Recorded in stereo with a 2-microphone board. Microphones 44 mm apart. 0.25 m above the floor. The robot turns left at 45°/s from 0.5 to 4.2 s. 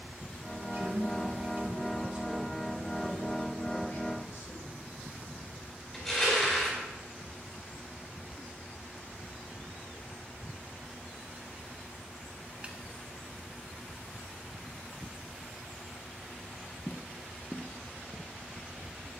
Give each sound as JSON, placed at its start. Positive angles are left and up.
{"t": 0.7, "sound": "a woman speaking", "azimuth_deg": -85, "distance_m": 3.5}
{"t": 5.9, "sound": "crushing", "side_deg": 5, "distance_m": 4.5}
{"t": 12.6, "sound": "a snare drum", "side_deg": -30, "distance_m": 1.1}
{"t": 16.9, "sound": "footsteps", "side_deg": 45, "distance_m": 0.9}